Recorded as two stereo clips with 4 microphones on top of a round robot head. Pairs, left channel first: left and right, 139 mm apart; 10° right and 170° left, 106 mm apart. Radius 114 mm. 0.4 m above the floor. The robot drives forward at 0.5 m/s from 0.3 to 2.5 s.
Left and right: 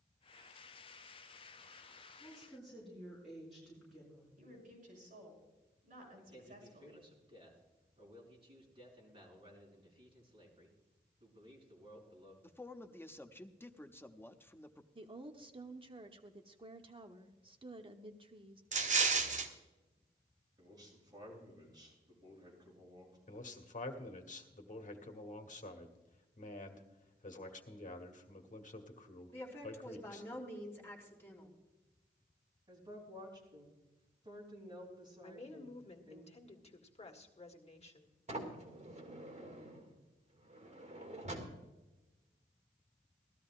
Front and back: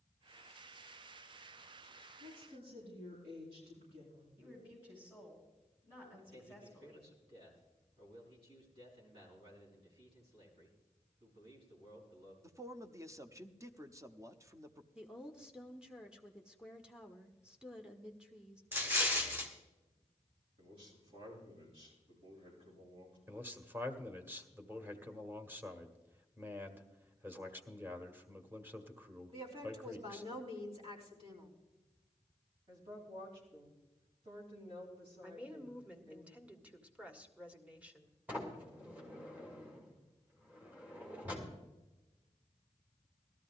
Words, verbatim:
Please consider your age to begin with. He rebuked his soul, not Can he be unsuccessfully. fearless of death, or will he choose death in battle rather than defeat in slavery? Who believes the world below? The form of the assumption differed somewhat from the... Pro the old stone church with its square tower stood amid trees. In less than five minutes, the boat had come along. In less than five minutes, the boat had come alongside, manned, as Lexman gathered from a glimpse of the crew. The effect was by no means accidental. As Buck watched them, Thornton knelt beside him. I made a movement intended to express resignation.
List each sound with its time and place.
2.2 s a woman speaking: straight behind, 7 m
4.4 s a woman speaking: 115° right, 5.5 m
6.2 s a man speaking: 145° right, 5 m
12.4 s a man speaking: 150° left, 0.9 m
14.9 s a woman speaking: 110° right, 1.0 m
18.7 s an explosion: 120° right, 1.4 m
20.6 s a man speaking: 150° right, 7 m
23.3 s a man speaking: 100° left, 1.8 m
29.3 s a woman speaking: 160° left, 4 m
32.7 s a woman speaking: 150° right, 4 m
35.2 s a woman speaking: 100° left, 1.8 m
38.3 s a sliding door: 115° right, 2.5 m